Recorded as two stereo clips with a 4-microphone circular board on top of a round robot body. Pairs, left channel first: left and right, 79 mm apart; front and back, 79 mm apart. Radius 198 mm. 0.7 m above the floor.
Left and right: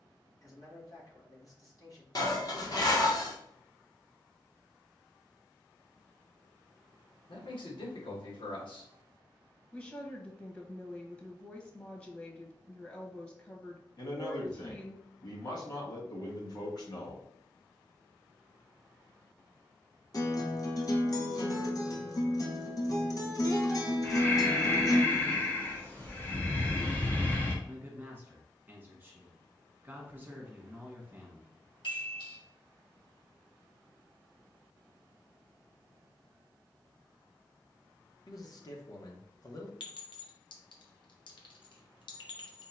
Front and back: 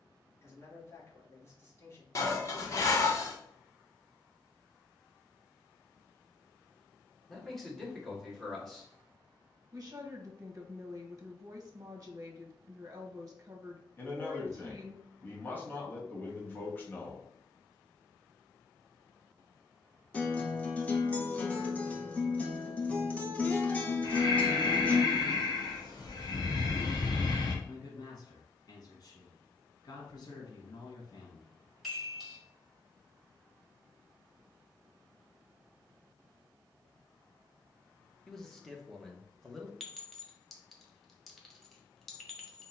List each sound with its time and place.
0.4 s a man speaking: 50° left, 2.5 m
2.1 s dishes clattering: 50° left, 1.2 m
7.3 s a man speaking: 85° left, 2.5 m
9.7 s a woman speaking: 145° left, 1.4 m
14.0 s a man speaking: 65° left, 2.5 m
20.1 s a guitar: 70° left, 1.5 m
24.0 s breathing: 25° left, 1.6 m
27.6 s a man speaking: 15° right, 1.8 m
31.8 s a chime: 90° left, 2.5 m
38.3 s a man speaking: 85° left, 1.5 m
39.8 s a clink: 85° left, 1.3 m